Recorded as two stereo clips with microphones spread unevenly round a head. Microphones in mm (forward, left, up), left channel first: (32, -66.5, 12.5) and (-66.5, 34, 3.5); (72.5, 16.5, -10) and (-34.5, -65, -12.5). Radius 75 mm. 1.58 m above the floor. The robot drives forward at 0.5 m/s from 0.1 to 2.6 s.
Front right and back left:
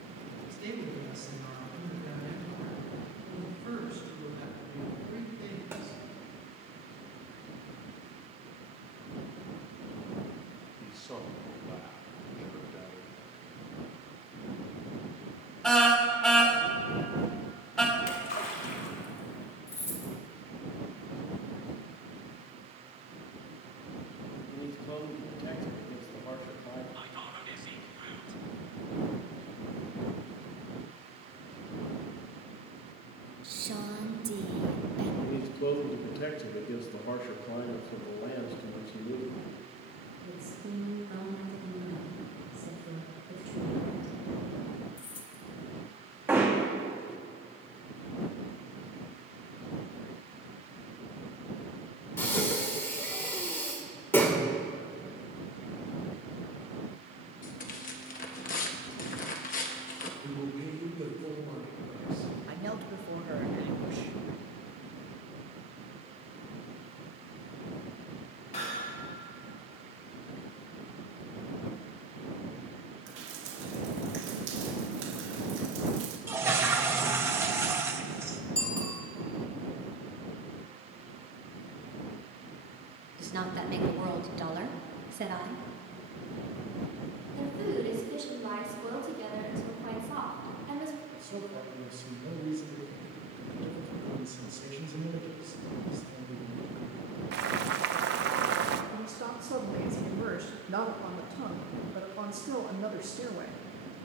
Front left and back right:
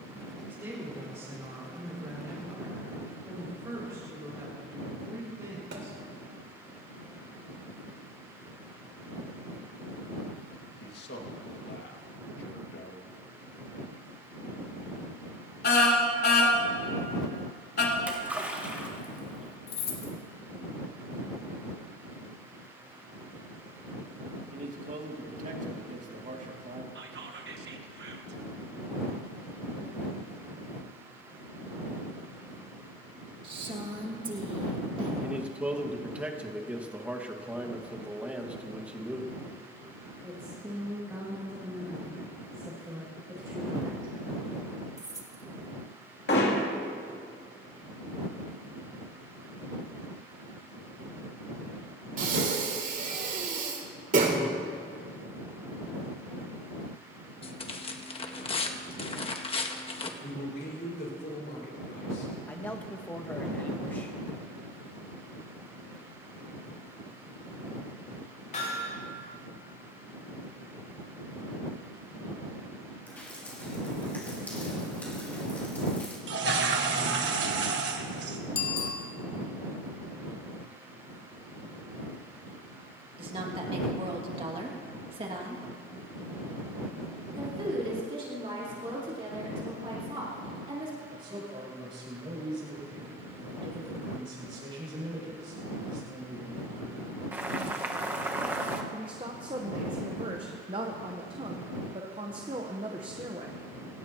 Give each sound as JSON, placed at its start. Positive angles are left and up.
{"t": 0.5, "sound": "a woman speaking", "azimuth_deg": 140, "distance_m": 5.5}
{"t": 5.7, "sound": "a thud", "azimuth_deg": -150, "distance_m": 3.0}
{"t": 10.8, "sound": "a man speaking", "azimuth_deg": 45, "distance_m": 2.0}
{"t": 15.6, "sound": "a car horn", "azimuth_deg": 40, "distance_m": 3.0}
{"t": 17.9, "sound": "a splash", "azimuth_deg": -65, "distance_m": 3.0}
{"t": 19.7, "sound": "keys jangling", "azimuth_deg": 25, "distance_m": 2.5}
{"t": 24.5, "sound": "a man speaking", "azimuth_deg": -110, "distance_m": 2.5}
{"t": 26.9, "sound": "whispering", "azimuth_deg": -165, "distance_m": 1.4}
{"t": 33.4, "sound": "a woman speaking", "azimuth_deg": 155, "distance_m": 2.0}
{"t": 35.2, "sound": "a man speaking", "azimuth_deg": -60, "distance_m": 1.8}
{"t": 40.2, "sound": "a woman speaking", "azimuth_deg": 145, "distance_m": 2.5}
{"t": 45.0, "sound": "keys jangling", "azimuth_deg": -75, "distance_m": 2.5}
{"t": 46.3, "sound": "hammering", "azimuth_deg": 55, "distance_m": 3.0}
{"t": 52.2, "sound": "breathing", "azimuth_deg": -120, "distance_m": 2.5}
{"t": 57.4, "sound": "tearing paper", "azimuth_deg": -10, "distance_m": 1.4}
{"t": 60.2, "sound": "a man speaking", "azimuth_deg": 70, "distance_m": 5.0}
{"t": 62.5, "sound": "a man speaking", "azimuth_deg": 115, "distance_m": 1.3}
{"t": 68.5, "sound": "hammering", "azimuth_deg": 5, "distance_m": 6.0}
{"t": 73.1, "sound": "dripping", "azimuth_deg": 120, "distance_m": 2.5}
{"t": 76.3, "sound": "a toilet flushing", "azimuth_deg": -155, "distance_m": 1.7}
{"t": 78.5, "sound": "a bicycle bell", "azimuth_deg": 35, "distance_m": 2.5}
{"t": 83.2, "sound": "a woman speaking", "azimuth_deg": 155, "distance_m": 2.0}
{"t": 87.3, "sound": "a woman speaking", "azimuth_deg": 155, "distance_m": 4.0}
{"t": 91.1, "sound": "a man speaking", "azimuth_deg": 155, "distance_m": 7.5}
{"t": 97.3, "sound": "boiling", "azimuth_deg": 135, "distance_m": 0.8}
{"t": 98.9, "sound": "a woman speaking", "azimuth_deg": 155, "distance_m": 1.0}